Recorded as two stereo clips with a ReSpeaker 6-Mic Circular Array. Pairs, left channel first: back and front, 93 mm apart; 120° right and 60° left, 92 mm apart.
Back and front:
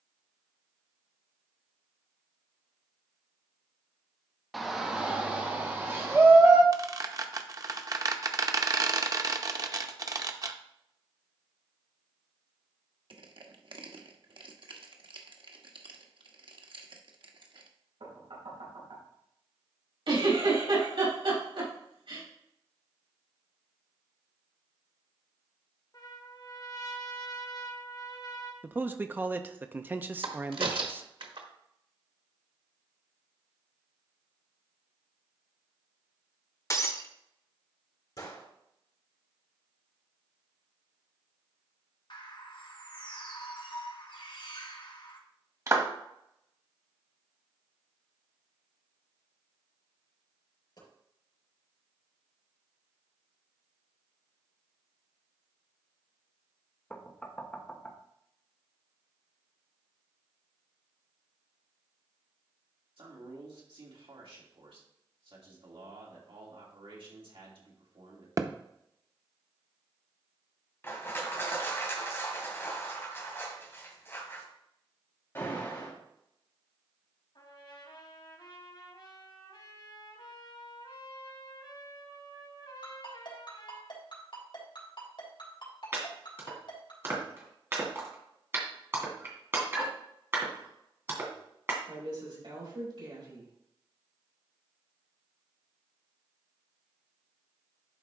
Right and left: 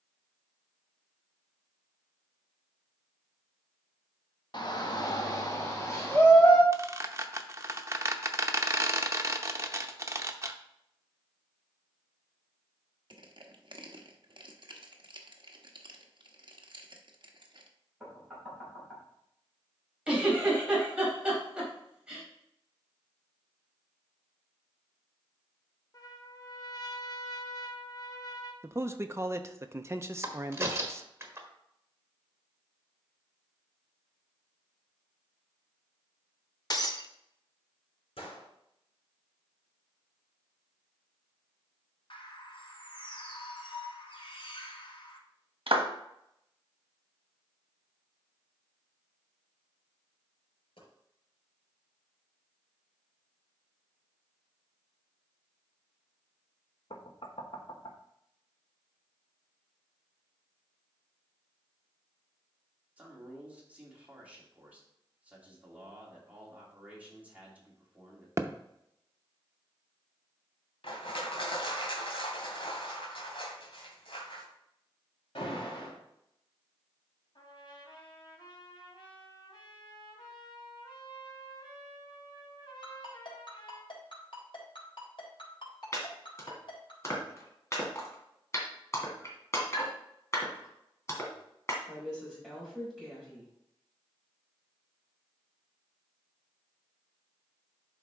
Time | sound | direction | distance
4.5 | a shout | 90° right | 1.6 m
6.7 | a squeak | 20° left | 0.7 m
13.1 | crushing | 25° left | 1.0 m
18.0 | knocking | 20° right | 5 m
20.1 | a giggle | 20° right | 4 m
25.9 | a trumpet | 150° right | 1.1 m
28.6 | a man speaking | 45° left | 0.6 m
30.2 | a crack | straight ahead | 1.3 m
36.7 | breaking glass | 135° right | 0.8 m
38.2 | a gunshot | 130° right | 4.5 m
42.1 | a bird | 150° right | 1.2 m
45.7 | a clap | 50° left | 1.2 m
50.8 | a dropped coin | 140° right | 4 m
56.9 | knocking | 105° right | 1.0 m
63.0 | a man speaking | 15° right | 3 m
68.4 | a thud | 20° left | 0.6 m
70.8 | crushing | 120° right | 2.0 m
75.3 | an alarm | 120° right | 2.5 m
77.3 | a trumpet | 150° right | 2 m
82.8 | a ringtone | 145° right | 3.5 m
85.9 | chopping | 65° right | 2 m
91.9 | a woman speaking | 20° right | 5 m